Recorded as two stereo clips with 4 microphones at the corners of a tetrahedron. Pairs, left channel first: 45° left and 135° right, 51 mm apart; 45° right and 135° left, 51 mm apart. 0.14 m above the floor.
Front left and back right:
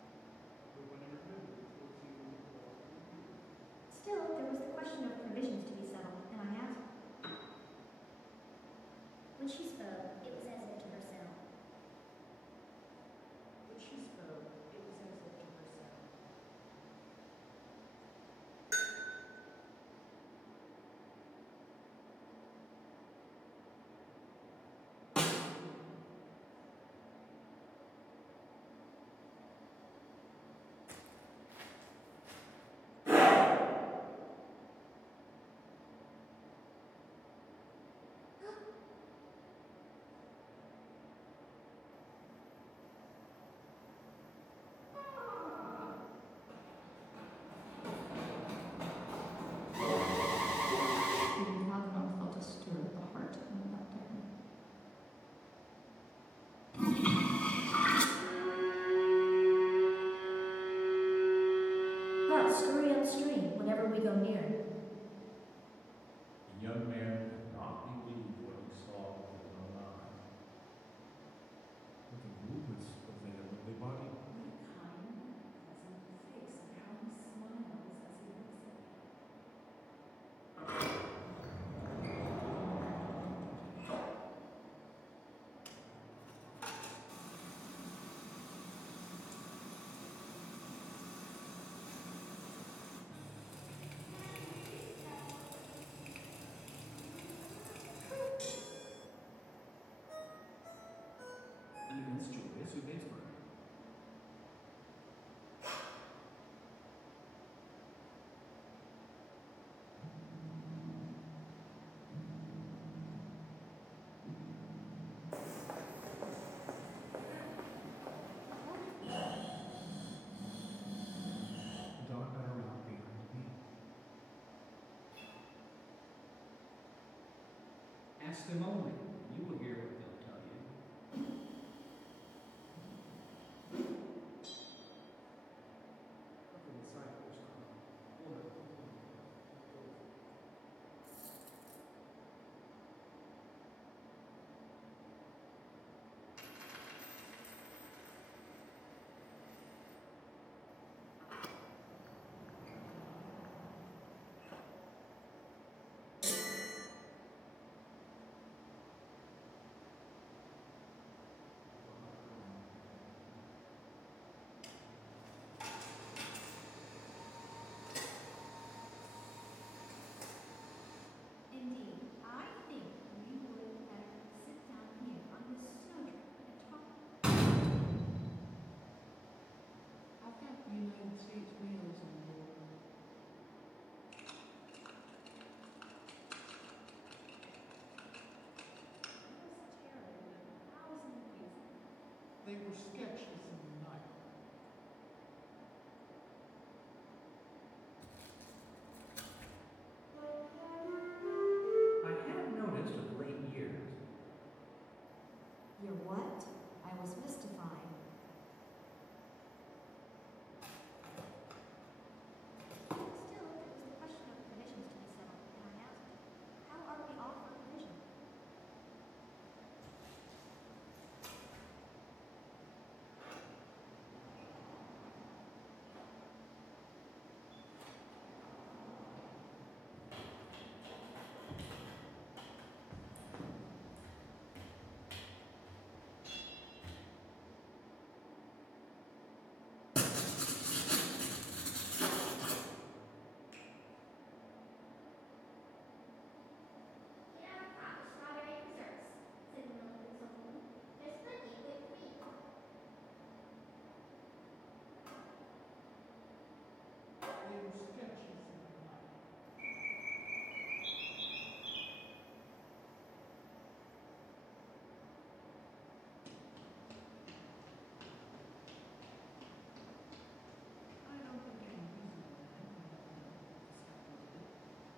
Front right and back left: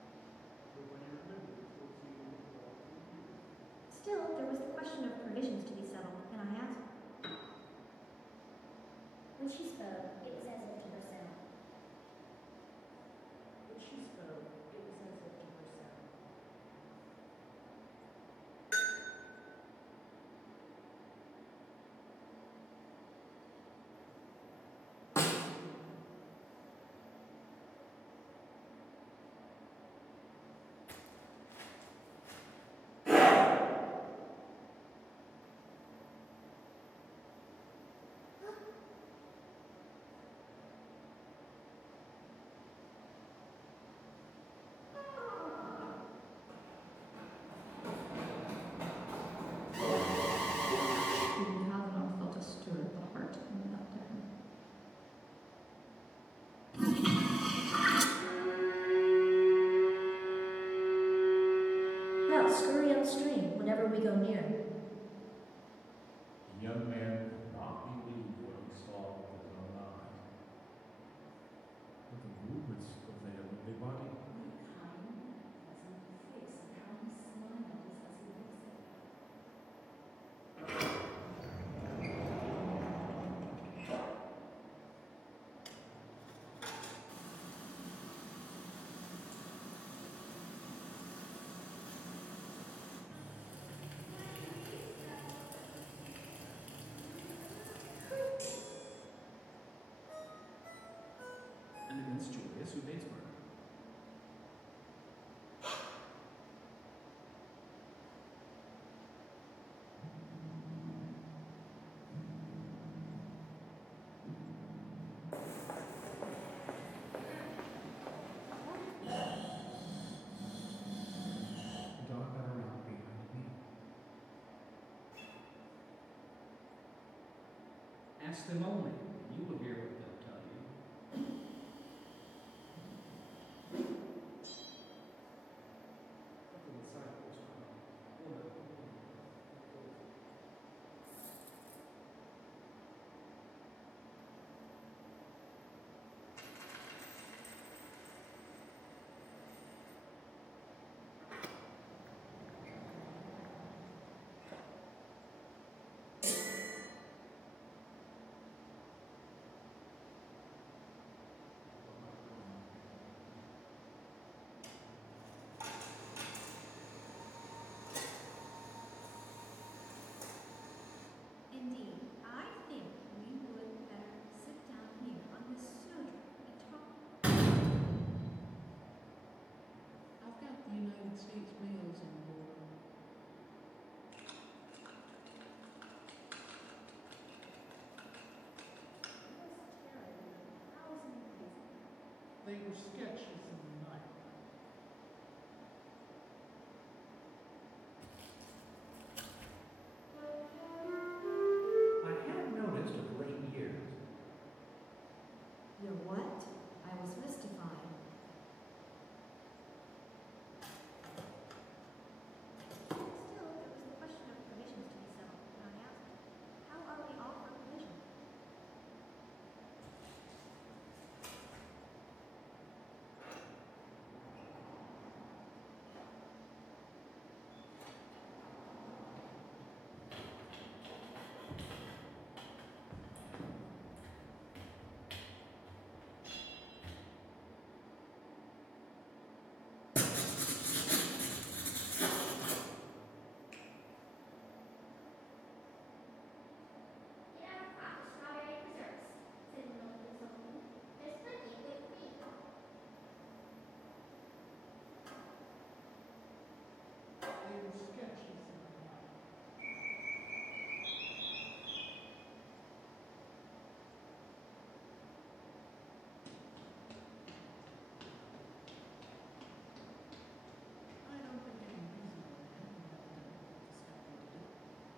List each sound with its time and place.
0.7 s a man speaking: 65° right, 1.1 m
3.9 s a woman speaking: 20° left, 1.1 m
7.2 s a piano: 20° left, 1.2 m
9.4 s a woman speaking: 45° right, 1.9 m
13.7 s a woman speaking: 25° right, 1.4 m
18.7 s a bell: 115° right, 1.6 m
25.2 s a snare drum: 30° right, 0.9 m
30.9 s footsteps: 95° right, 0.6 m; by 32.7 s 80° right, 2 m
33.1 s a scream: 125° right, 2 m
38.4 s a gasp: 50° right, 1.2 m
44.9 s a squeak: 125° right, 1.0 m
46.5 s running footsteps: 170° left, 1.7 m; by 50.7 s 170° right, 4.5 m
49.7 s an alarm: 135° right, 2.5 m
51.4 s a woman speaking: 100° left, 1.2 m
56.7 s a toilet flushing: 50° left, 0.6 m
58.1 s a violin: 40° right, 2 m
62.3 s a woman speaking: 110° right, 1.4 m
66.5 s a man speaking: 95° right, 2.5 m
72.1 s a man speaking: 35° right, 1.1 m
74.2 s a woman speaking: 170° left, 2.5 m
80.6 s a sliding door: 60° left, 2 m
85.7 s a dropped coin: 10° left, 0.8 m
87.1 s frying: 25° right, 1.3 m
93.1 s a running tap: 150° left, 0.8 m
98.4 s a chime: 25° right, 0.6 m
100.1 s a ringtone: 165° right, 3 m
101.9 s a man speaking: 45° left, 1.1 m
105.6 s breathing: 115° right, 0.7 m
110.0 s a phone buzzing: 175° right, 2.5 m
115.3 s footsteps: 45° right, 0.6 m; by 118.9 s 155° right, 1.6 m
119.0 s snoring: 150° right, 2 m
122.0 s a man speaking: 75° right, 2 m
125.1 s a guitar: 165° left, 1.1 m
128.2 s a man speaking: 90° left, 1.3 m
131.1 s a whoosh: 105° left, 1.7 m
134.4 s a bell: 150° left, 1.9 m
136.5 s a man speaking: 175° left, 1.9 m
141.0 s a dropped coin: 45° right, 0.9 m
146.4 s a dropped coin: 65° right, 1.2 m
151.2 s a sliding door: 95° left, 0.6 m
156.2 s a chime: 145° left, 0.8 m
161.7 s a man speaking: 165° right, 2 m
164.6 s a dropped coin: 155° left, 1.4 m
171.5 s a woman speaking: 25° left, 1.3 m
177.2 s a door slam: 165° left, 0.9 m
180.2 s a woman speaking: 55° left, 1.4 m
184.1 s keys jangling: 115° left, 1.0 m
189.3 s a woman speaking: 75° right, 1.4 m
192.4 s a man speaking: 100° left, 1.2 m
198.0 s sawing: 90° left, 0.8 m
200.1 s a flute: 120° right, 2.5 m
202.0 s a man speaking: 110° left, 1.4 m
205.8 s a woman speaking: 60° right, 1.1 m
210.6 s a rattle: 145° right, 1.1 m
213.2 s a woman speaking: 150° left, 1.1 m
219.8 s sawing: 130° right, 2 m
223.1 s a sliding door: 85° right, 2 m
229.9 s a squeak: 150° right, 2.0 m
236.2 s a bell: straight behind, 2.5 m
239.9 s writing: 20° right, 1.2 m
243.5 s a finger snap: 135° right, 1.8 m
247.3 s a woman speaking: 135° right, 2.5 m
252.2 s a cupboard door: 170° right, 1.4 m
257.4 s a man speaking: 130° right, 2.5 m
259.6 s a bird: 160° left, 1.7 m
266.3 s running footsteps: 85° right, 2 m; by 272.1 s 145° right, 5 m
271.1 s a woman speaking: 45° left, 1.2 m